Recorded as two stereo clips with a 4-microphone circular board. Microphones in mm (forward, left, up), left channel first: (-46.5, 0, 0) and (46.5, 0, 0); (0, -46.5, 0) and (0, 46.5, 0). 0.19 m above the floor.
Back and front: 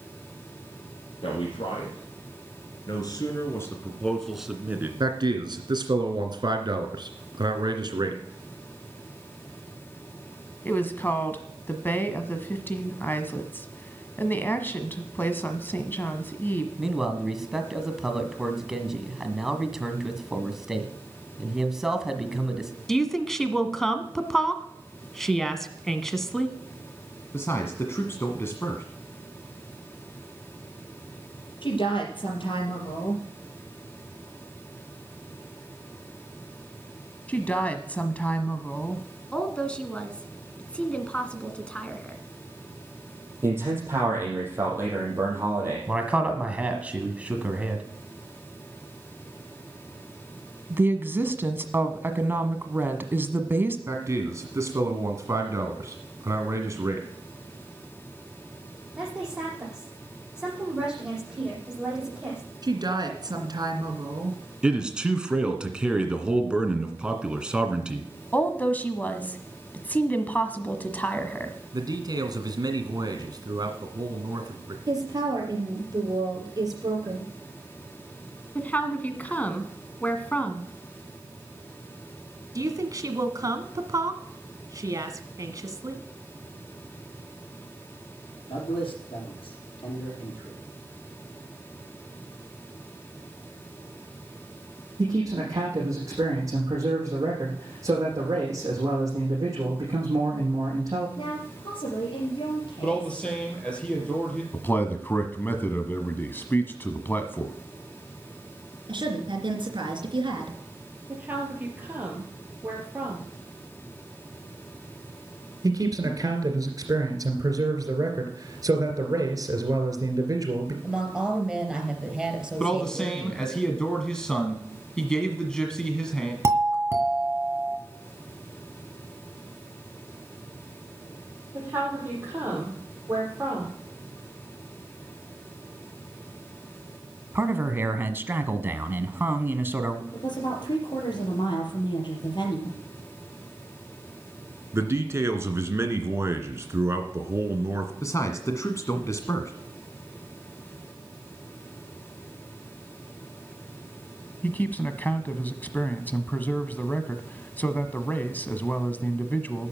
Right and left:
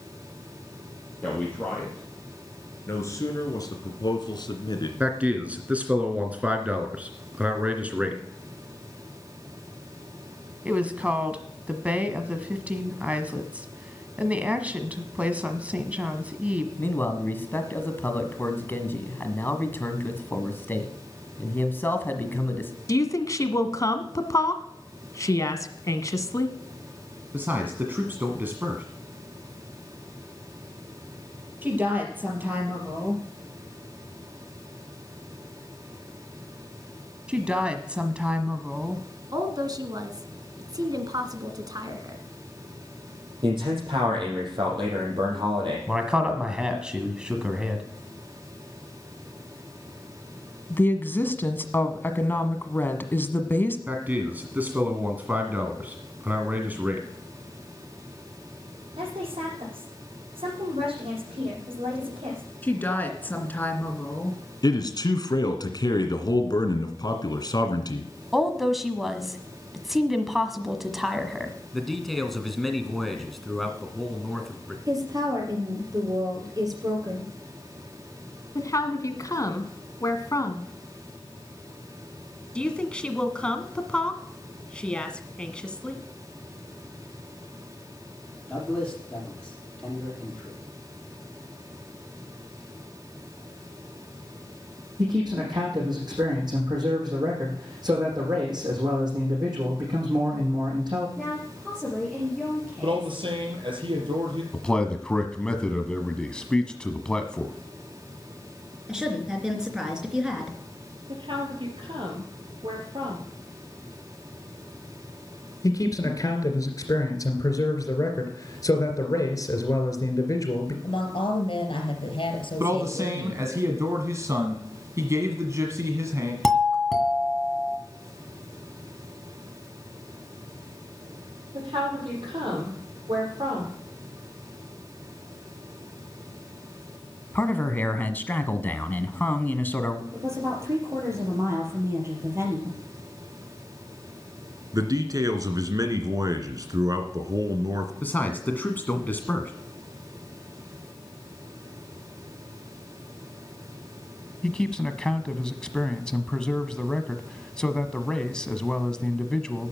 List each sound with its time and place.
1.2 s a man speaking: 165° right, 4.5 m; by 4.9 s 60° right, 2 m
5.0 s a man speaking: 20° left, 2 m
10.7 s a woman speaking: 145° left, 1.3 m
16.8 s a man speaking: 75° right, 1.6 m
22.9 s a woman speaking: 95° right, 1.3 m
27.3 s a man speaking: 140° left, 1.4 m
31.6 s a woman speaking: 160° left, 4.5 m
37.3 s a woman speaking: 140° left, 1.0 m
39.3 s a woman speaking: 105° left, 1.6 m
43.4 s a man speaking: 60° left, 5.5 m
45.9 s a man speaking: 35° left, 1.7 m
50.7 s a woman speaking: 45° right, 1.2 m
53.9 s a man speaking: 30° left, 1.7 m
59.0 s a woman speaking: 80° left, 8 m
62.6 s a woman speaking: 25° right, 2.5 m
64.6 s a man speaking: 75° right, 1.9 m
68.3 s a woman speaking: 175° left, 1.3 m
71.7 s a man speaking: straight ahead, 1.9 m
74.9 s a woman speaking: 45° left, 4.5 m
78.5 s a woman speaking: 115° right, 1.5 m
82.5 s a woman speaking: 15° right, 1.5 m
88.5 s a man speaking: 175° right, 6 m
95.0 s a man speaking: 50° left, 6.5 m
101.2 s a woman speaking: straight behind, 4 m
102.8 s a man speaking: 105° left, 4.5 m
104.5 s a man speaking: 155° right, 1.1 m
108.9 s a woman speaking: 10° left, 3 m
111.1 s a woman speaking: 70° left, 3.5 m
115.6 s a man speaking: 45° right, 2.5 m
120.8 s a woman speaking: 80° right, 3.5 m
122.6 s a man speaking: 105° left, 1.5 m
126.4 s a doorbell: 10° right, 2 m
131.5 s a woman speaking: 65° left, 7 m
137.3 s a man speaking: 40° right, 1.2 m
140.1 s a woman speaking: 150° left, 4 m
144.7 s a man speaking: 55° left, 1.9 m
148.0 s a man speaking: 150° right, 1.5 m
154.4 s a man speaking: 155° right, 1.0 m